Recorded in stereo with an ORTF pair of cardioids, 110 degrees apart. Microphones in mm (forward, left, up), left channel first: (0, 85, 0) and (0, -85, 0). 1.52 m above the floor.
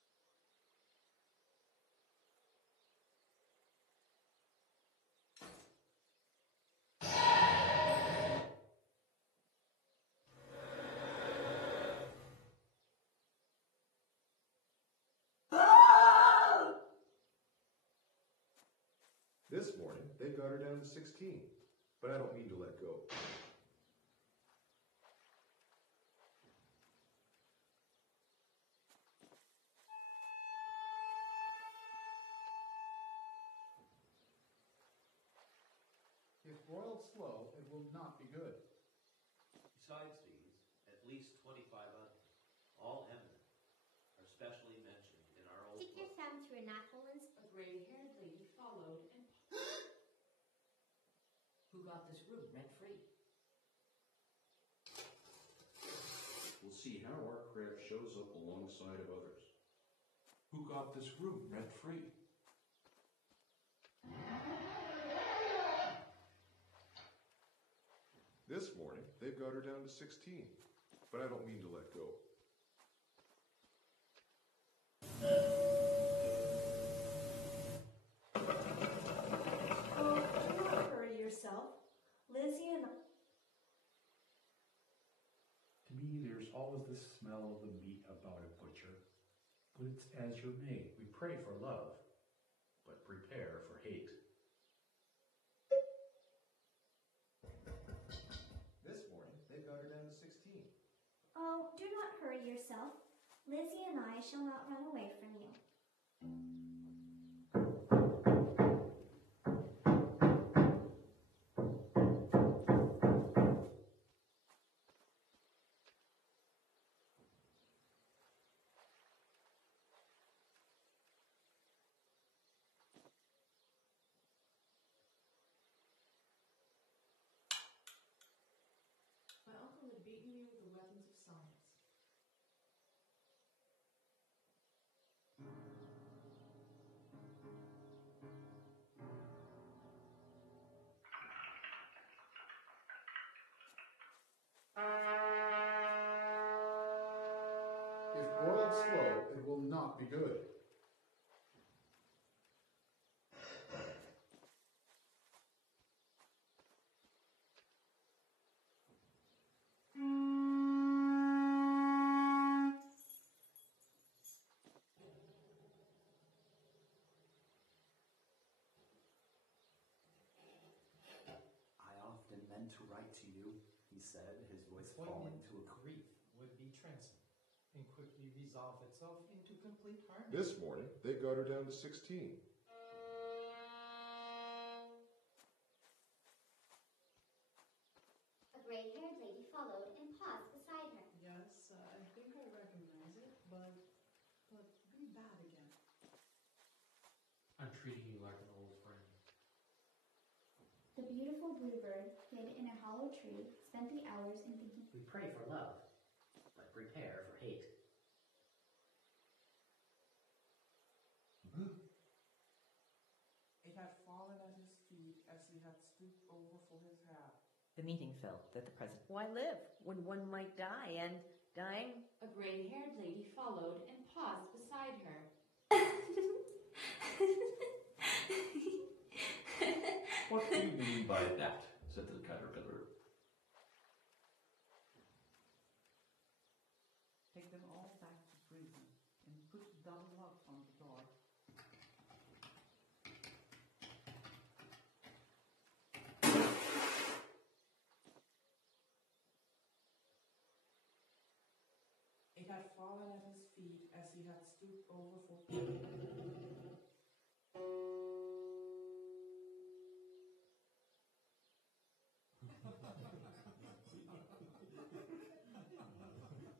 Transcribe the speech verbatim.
This morning, they've got her down to sixteen, but I don't mean to let go. If broiled slow, it will not be good. Besides these, at least twenty-five others, all eminent, are specially mentioned in our old book. Take your thumb through a knotholes. A gray-haired lady followed and... Who got this room rent-free? We'll see how our craft shows up alongside of others. Who got this room rent-free? This morning, they've got her down to sixteen, but I don't mean to let go. Yourself, Lizzie and to me, there's always the smell of the meat about a butcher, but it's as you're made. We pray for love, but prepare for hate. This morning, they've got her down to sixteen. Oh, do not hurry yourself. Lizzie and I shall not run away from you. My uncle had beaten me with the weapons of science. If boiled slow, it will not be good. To write to you, he said, his voice falling to a grief would be transient and quickly resolve itself into complete harmony. This morning, they got her down to sixteen. A gray-haired lady followed and paused beside her. Yes, uh, I think I recognize it, but, but be bad again. I'm treating you like an old friend. The beautiful bluebird, hid in a hollow tree, spent the hours in thinking. We pray for love, but prepare for hate. Mm-hmm. It had fallen at his feet as he had stooped over for his hat. The meeting felt that the president... Why live when one might die, and dying... A gray-haired lady followed and paused beside her. What do you mean by that? Said the caterpillar. Take them all back to prison and put double locks on the door. It had fallen at his feet as he had stooped over for...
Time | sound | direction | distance
5.4 | a gunshot | 25° left | 1.1 m
7.0 | a shout | 55° left | 2 m
10.3 | breathing | 65° left | 1.7 m
15.5 | a scream | 45° left | 0.7 m
19.5 | a man speaking | 15° right | 1.1 m
23.1 | an explosion | 5° left | 1.2 m
29.9 | a flute | 55° left | 1.1 m
36.4 | a man speaking | 5° right | 1.3 m
39.8 | a man speaking | 55° right | 1.4 m
45.8 | a woman speaking | 60° right | 0.9 m
47.4 | a woman speaking | 55° left | 2.0 m
49.5 | a gasp | 30° right | 0.7 m
51.7 | a woman speaking | 50° left | 1.9 m
54.9 | tearing paper | 30° left | 1.2 m
56.6 | a man speaking | 55° left | 1.0 m
60.5 | a woman speaking | 65° left | 1.2 m
64.0 | a zipper | 50° left | 2.0 m
68.5 | a man speaking | straight ahead | 0.8 m
75.0 | a doorbell | straight ahead | 0.9 m
78.3 | boiling | 45° left | 0.5 m
79.9 | a woman speaking | 35° left | 1.4 m
85.9 | a man speaking | 10° right | 1.3 m
91.0 | a man speaking | 5° left | 1.2 m
95.7 | a cowbell | 15° left | 0.9 m
97.4 | tapping | 70° left | 1.4 m
98.8 | a man speaking | 20° left | 1.4 m
101.3 | a woman speaking | 60° right | 1.3 m
106.2 | a piano | 55° left | 2.5 m
107.5 | hammering | 20° right | 0.7 m
127.5 | a crack | 5° left | 1.0 m
129.5 | a woman speaking | 55° left | 2 m
135.4 | a piano | 10° right | 0.9 m
141.0 | keys jangling | 50° right | 1.3 m
144.8 | a trumpet | 60° right | 1.4 m
148.1 | a man speaking | 25° left | 1.3 m
153.3 | breathing | 15° left | 0.9 m
159.9 | a flute | 15° left | 0.8 m
162.8 | keys jangling | 65° left | 1.5 m
165.0 | cutlery clinking | 65° right | 1.9 m
171.8 | a man speaking | 15° right | 1.0 m
174.8 | a man speaking | 45° right | 1.6 m
180.3 | a man speaking | 30° right | 0.8 m
182.7 | a violin | 65° left | 1.4 m
188.5 | a woman speaking | 55° left | 2 m
191.1 | a woman speaking | 35° left | 1.4 m
197.6 | a man speaking | 50° left | 2 m
201.0 | a woman speaking | 55° right | 1.4 m
204.9 | a man speaking | 35° right | 1.2 m
211.4 | breathing | 20° right | 1.3 m
213.6 | a woman speaking | 15° left | 1.3 m
217.8 | a man speaking | 35° left | 0.6 m
219.1 | a woman speaking | 10° left | 0.5 m
222.2 | a woman speaking | 40° right | 1.3 m
225.7 | a giggle | 5° left | 1.1 m
230.3 | a man speaking | 55° left | 1.1 m
231.8 | a splash | 60° right | 1.4 m
237.3 | a man speaking | 15° right | 0.8 m
241.5 | typing on a keyboard | 20° left | 0.8 m
246.2 | a splash | 60° left | 1.4 m
252.4 | a woman speaking | 65° left | 2 m
255.5 | cutlery clinking | 55° left | 2.5 m
257.6 | a guitar | 45° right | 1.5 m
262.3 | laughter | 55° right | 1.0 m